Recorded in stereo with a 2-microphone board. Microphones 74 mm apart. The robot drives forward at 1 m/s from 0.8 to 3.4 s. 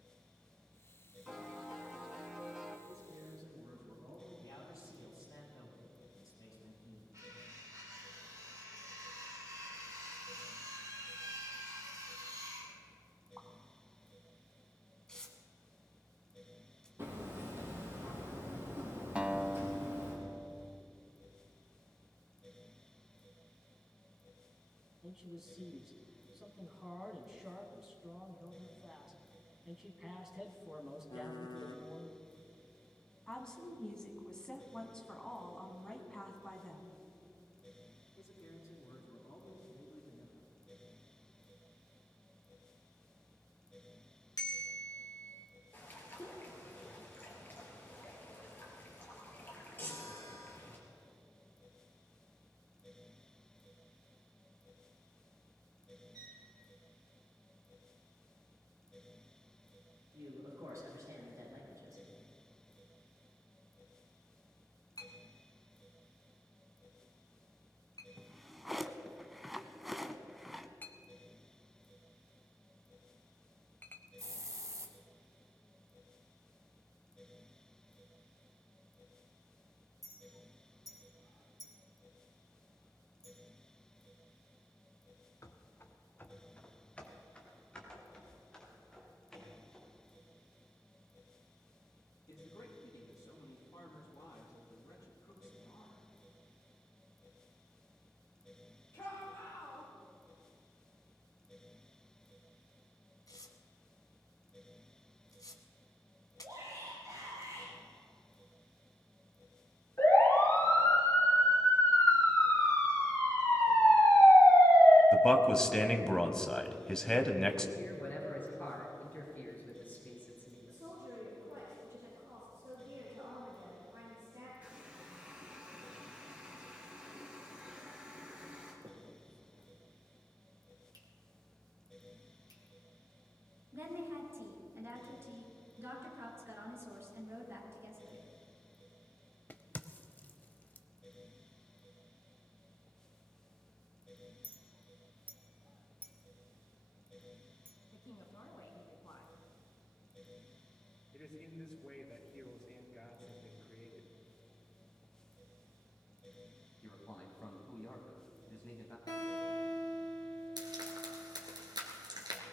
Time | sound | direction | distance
1.3 | a piano | 5° right (ahead or behind) | 3 m
2.9 | a man speaking | 55° right (ahead or behind) | 4 m
4.4 | a man speaking | 55° left (ahead or behind) | 8 m
7.1 | cutlery clinking | 50° right (ahead or behind) | 6.5 m
13.4 | a pop | 5° right (ahead or behind) | 1.9 m
15.1 | tearing paper | 10° left (ahead or behind) | 1.9 m
17.0 | hammering | 35° right (ahead or behind) | 4.5 m
19.1 | a guitar | 15° right (ahead or behind) | 0.6 m
25.0 | a man speaking | 5° right (ahead or behind) | 1.7 m
31.1 | typing on a keyboard | 85° left | 1.3 m
33.3 | a woman speaking | 10° left (ahead or behind) | 2.5 m
38.2 | a man speaking | 45° left (ahead or behind) | 3 m
44.4 | a bell | 70° left (ahead or behind) | 2.5 m
45.7 | a bird | 30° left (ahead or behind) | 4 m
49.8 | a chime | 30° left (ahead or behind) | 3 m
56.1 | a violin | 50° right (ahead or behind) | 5.5 m
60.1 | a man speaking | 45° right (ahead or behind) | 7.5 m
65.0 | a clink | 60° left (ahead or behind) | 2.0 m
68.2 | a drawer | centre (ahead or behind) | 0.8 m
70.8 | a clink | 25° left (ahead or behind) | 1.1 m
74.2 | a hiss | 50° right (ahead or behind) | 1.7 m
80.0 | a clink | 50° left (ahead or behind) | 6 m
85.4 | running footsteps | 45° left (ahead or behind) | 1.3 m
92.3 | a man speaking | 50° left (ahead or behind) | 7 m
98.9 | a shout | 40° left (ahead or behind) | 7 m
103.3 | tearing paper | 60° left (ahead or behind) | 1.4 m
106.4 | a shout | 45° right (ahead or behind) | 7 m
110.0 | a siren | 30° left (ahead or behind) | 5 m
115.1 | a man speaking | 10° left (ahead or behind) | 1.2 m
117.8 | a man speaking | 25° left (ahead or behind) | 4.5 m
120.7 | a woman speaking | 45° right (ahead or behind) | 5 m
124.6 | a running tap | 20° right (ahead or behind) | 3.5 m
128.8 | a finger snap | 60° right (ahead or behind) | 3 m
133.7 | a woman speaking | 35° right (ahead or behind) | 4.5 m
139.5 | a crack | 25° left (ahead or behind) | 0.6 m
144.4 | a clink | 25° right (ahead or behind) | 0.9 m
147.9 | a woman speaking | 50° left (ahead or behind) | 2.5 m
151.1 | a man speaking | 10° left (ahead or behind) | 3.5 m
156.8 | a man speaking | 20° left (ahead or behind) | 1.8 m
159.1 | a guitar | 60° left (ahead or behind) | 4 m
160.6 | frying | 75° right (ahead or behind) | 2.5 m